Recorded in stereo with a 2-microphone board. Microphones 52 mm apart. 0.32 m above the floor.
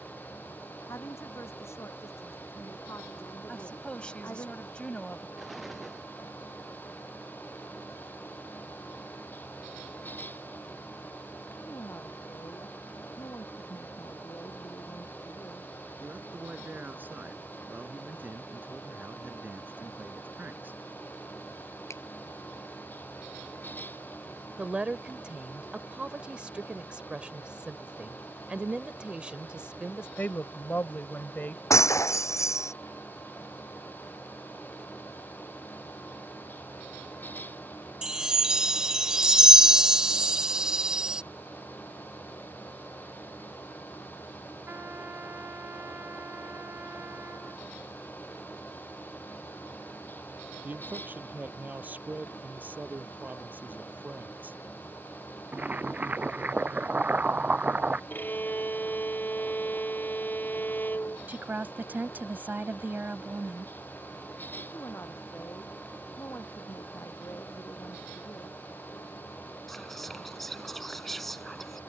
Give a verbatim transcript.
Having traversed the short distance between the cottage and the wood, I suppose she is I a sort of Juno of it. The white bear outside while he went in and told her how it had danced and played its pranks. The letter contained a poverty-stricken expression of sympathy and an invitation to spin the... They look lovely when baked. The infection had now spread in the southern provinces of France. She crossed the tent to the side of the Arab woman. You were not afraid. No one could make my brave little one feel.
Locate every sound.
0.9 s a woman speaking: 60° left (ahead or behind); by 4.5 s 55° left (ahead or behind)
3.5 s a woman speaking: 20° left (ahead or behind)
5.4 s an explosion: centre (ahead or behind)
11.6 s a woman speaking: 65° left (ahead or behind)
16.0 s a man speaking: 35° right (ahead or behind)
21.9 s a finger snap: 80° left
24.6 s a woman speaking: 20° right (ahead or behind)
30.2 s a woman speaking: 40° left (ahead or behind)
31.7 s breaking glass: 75° left (ahead or behind)
38.0 s a chime: 15° right (ahead or behind)
44.7 s a trumpet: 45° right (ahead or behind)
50.6 s a man speaking: 35° right (ahead or behind)
55.5 s boiling: 30° right (ahead or behind)
58.1 s a violin: 40° left (ahead or behind)
61.3 s a woman speaking: 35° right (ahead or behind)
64.7 s a woman speaking: 55° left (ahead or behind)
69.7 s whispering: 5° left (ahead or behind)